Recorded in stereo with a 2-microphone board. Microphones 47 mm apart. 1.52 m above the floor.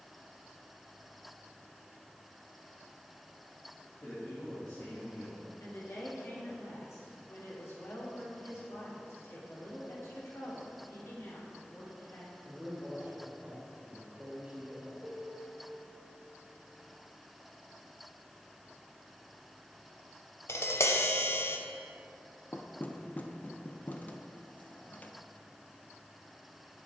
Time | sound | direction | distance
4.0 | a man speaking | 55° left (ahead or behind) | 2.5 m
5.6 | a woman speaking | 80° left | 3.5 m
12.4 | a man speaking | 25° right (ahead or behind) | 3.5 m
15.0 | a piano | 35° right (ahead or behind) | 2.5 m
20.5 | tapping | 65° left (ahead or behind) | 0.9 m
22.5 | knocking | 35° left (ahead or behind) | 0.6 m